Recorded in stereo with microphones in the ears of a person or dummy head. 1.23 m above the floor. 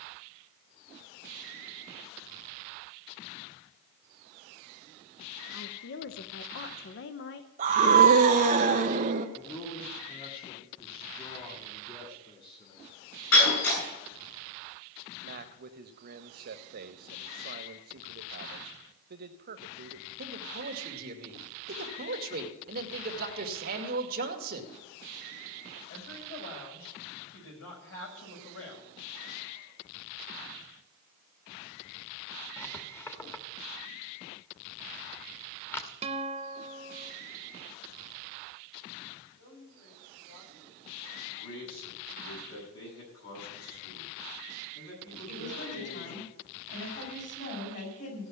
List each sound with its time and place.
5.5 s a woman speaking: 60° left (ahead or behind), 0.8 m
7.6 s a scream: 40° right (ahead or behind), 0.9 m
9.4 s a man speaking: 25° left (ahead or behind), 2.5 m
13.3 s breaking glass: 85° left, 8.5 m
15.2 s a man speaking: 50° right (ahead or behind), 1.1 m
20.2 s a man speaking: 50° right (ahead or behind), 2 m
25.9 s a woman speaking: 85° left, 7 m
32.6 s writing: 15° left (ahead or behind), 1.2 m
36.0 s a guitar: 30° right (ahead or behind), 0.8 m
39.2 s a man speaking: 75° left (ahead or behind), 9 m
41.3 s a man speaking: 75° left (ahead or behind), 8.5 m
45.3 s a woman speaking: 60° left (ahead or behind), 7 m